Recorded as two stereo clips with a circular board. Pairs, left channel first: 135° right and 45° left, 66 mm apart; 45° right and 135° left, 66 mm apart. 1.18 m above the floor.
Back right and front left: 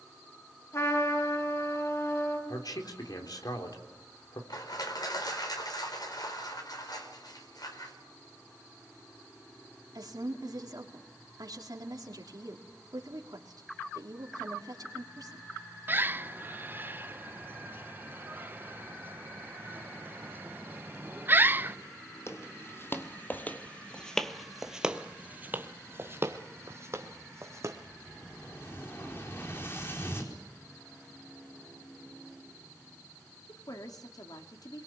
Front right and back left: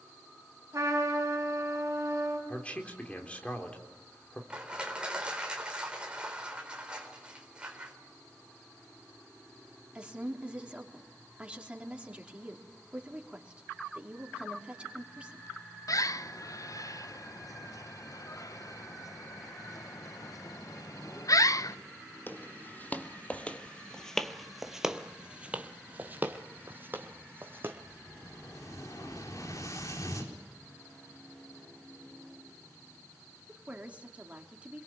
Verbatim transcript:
Her cheeks became scarlet. Her As soon as it is open, I shall send a messenger to you with a request that you will come and fetch it in person. Where is such a lackey to be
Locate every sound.
0.7 s a trumpet: 175° right, 5.5 m
2.5 s a man speaking: 115° right, 3.5 m
4.5 s crushing: 150° right, 4 m
9.9 s a woman speaking: 60° left, 3.5 m
15.9 s a bird: 15° right, 0.6 m
22.3 s footsteps: 95° right, 1.9 m; by 27.7 s 80° left, 2.5 m
27.8 s an explosion: 80° right, 4 m
33.5 s a woman speaking: 155° right, 2.5 m